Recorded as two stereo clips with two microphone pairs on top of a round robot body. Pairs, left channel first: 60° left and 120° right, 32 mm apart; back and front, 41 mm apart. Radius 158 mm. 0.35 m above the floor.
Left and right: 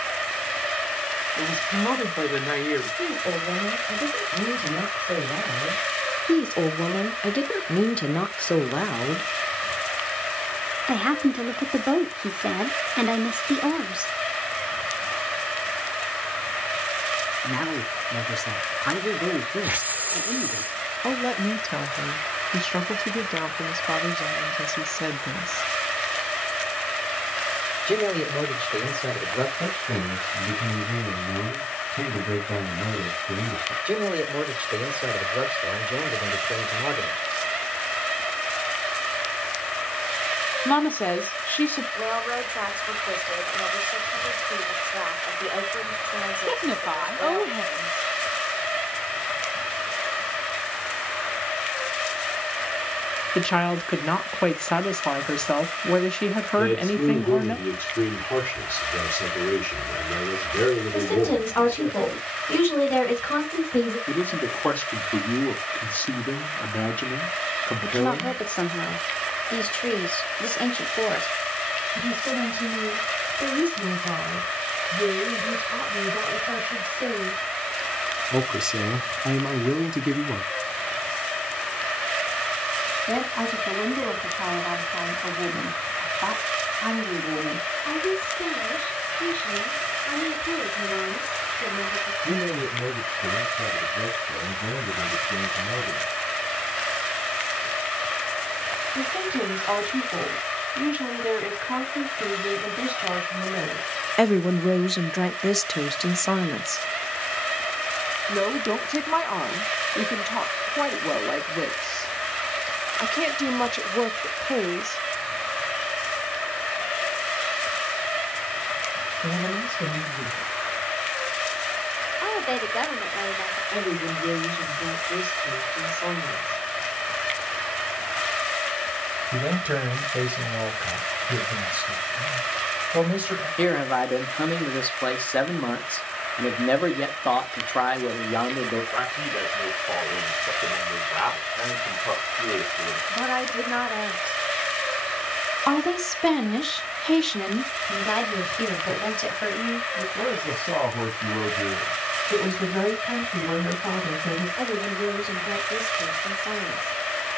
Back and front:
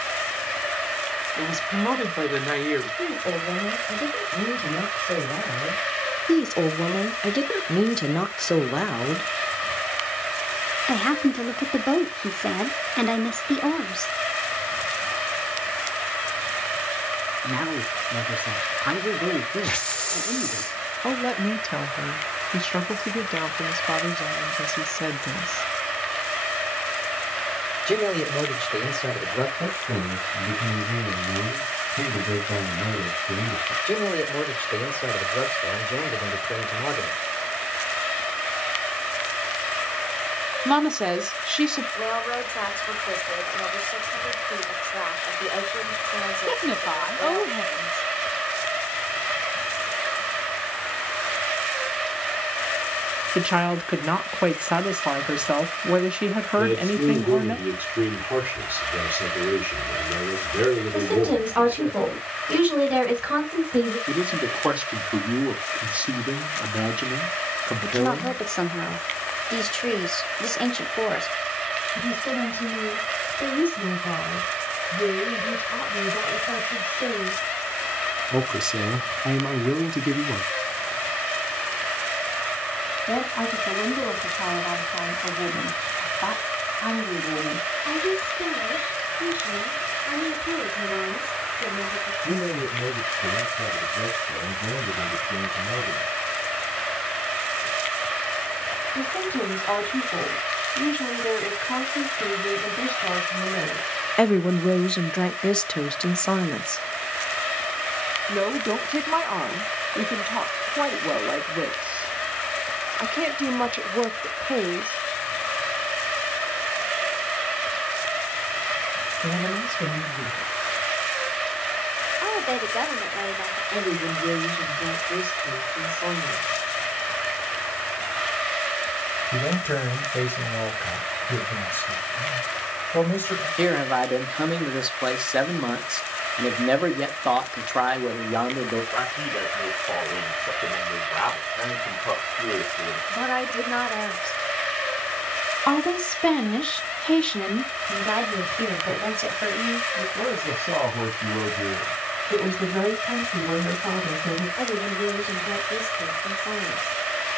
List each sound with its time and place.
1.4 s a woman speaking: 95° left, 1.9 m
3.0 s a woman speaking: 140° right, 1.7 m
6.3 s a woman speaking: 110° left, 1.2 m
10.9 s a woman speaking: 125° right, 1.1 m
17.4 s a man speaking: 25° right, 1.7 m
19.6 s a hiss: 120° right, 0.9 m
21.0 s a woman speaking: 130° left, 1.1 m
27.9 s a man speaking: 115° left, 2 m
29.6 s a man speaking: 10° left, 4.5 m
33.9 s a man speaking: 150° right, 1.6 m
40.6 s a woman speaking: 70° left, 1.3 m
42.0 s a woman speaking: 145° right, 1.8 m
46.5 s a woman speaking: 130° right, 0.9 m
53.4 s a woman speaking: 10° left, 1.0 m
56.6 s a man speaking: 45° left, 6 m
60.9 s a woman speaking: 60° left, 4.5 m
64.1 s a man speaking: 50° left, 1.7 m
67.8 s a woman speaking: 110° left, 1.5 m
72.0 s a woman speaking: 150° right, 3 m
78.3 s a man speaking: 70° right, 1.2 m
83.1 s a woman speaking: 160° left, 4 m
87.8 s a woman speaking: 50° left, 6.5 m
92.2 s a man speaking: 20° left, 4 m
99.0 s a woman speaking: 145° right, 2 m
104.2 s a woman speaking: 155° left, 0.8 m
108.3 s a woman speaking: 10° right, 0.9 m
113.0 s a woman speaking: 30° right, 1.0 m
119.2 s a man speaking: 105° left, 2.5 m
122.2 s a woman speaking: 5° left, 1.6 m
123.7 s a woman speaking: 40° left, 6 m
129.3 s a man speaking: 160° right, 3 m
133.6 s a man speaking: 60° left, 1.7 m
138.9 s a man speaking: 125° left, 2 m
143.1 s a woman speaking: 135° right, 1.9 m
145.7 s a woman speaking: 140° left, 1.7 m
147.9 s a woman speaking: 10° left, 2.5 m
150.2 s a man speaking: 10° left, 4.5 m
152.3 s a woman speaking: 20° left, 4 m
154.6 s a woman speaking: 170° left, 2 m